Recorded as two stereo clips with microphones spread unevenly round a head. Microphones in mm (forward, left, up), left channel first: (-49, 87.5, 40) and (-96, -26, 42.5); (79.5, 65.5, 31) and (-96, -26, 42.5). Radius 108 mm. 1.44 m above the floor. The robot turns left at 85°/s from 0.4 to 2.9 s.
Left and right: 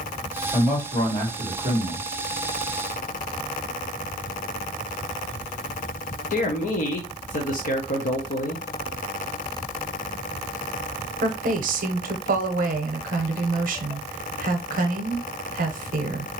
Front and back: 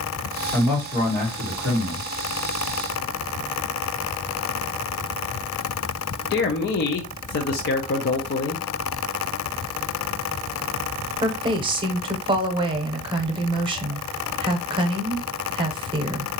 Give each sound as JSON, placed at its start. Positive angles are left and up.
{"t": 0.5, "sound": "a man speaking", "azimuth_deg": -50, "distance_m": 2.0}
{"t": 6.3, "sound": "a man speaking", "azimuth_deg": 65, "distance_m": 0.6}
{"t": 11.2, "sound": "a woman speaking", "azimuth_deg": -85, "distance_m": 0.6}